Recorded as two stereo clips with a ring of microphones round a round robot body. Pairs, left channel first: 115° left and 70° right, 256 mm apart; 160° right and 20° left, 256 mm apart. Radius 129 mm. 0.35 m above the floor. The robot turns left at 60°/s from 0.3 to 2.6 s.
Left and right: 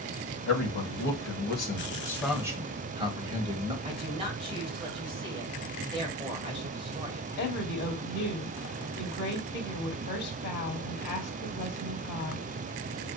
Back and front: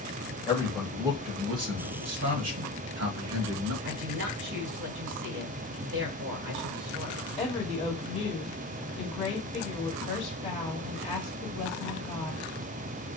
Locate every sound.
0.5 s a man speaking: 130° left, 1.5 m; by 3.7 s 5° left, 1.5 m
3.8 s a woman speaking: 5° right, 1.7 m
7.4 s a woman speaking: 140° left, 1.6 m